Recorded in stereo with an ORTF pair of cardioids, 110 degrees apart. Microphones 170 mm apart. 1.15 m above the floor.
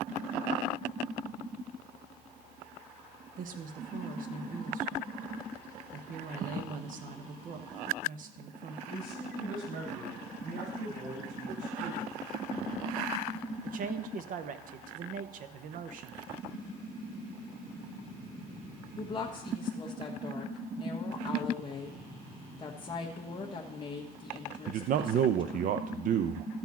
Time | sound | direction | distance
3.4 | a woman speaking | 55° right | 1.2 m
8.9 | a man speaking | 60° right | 6 m
13.6 | a man speaking | 55° right | 0.9 m
19.0 | a woman speaking | 30° left | 1.4 m
24.7 | a man speaking | 50° right | 0.5 m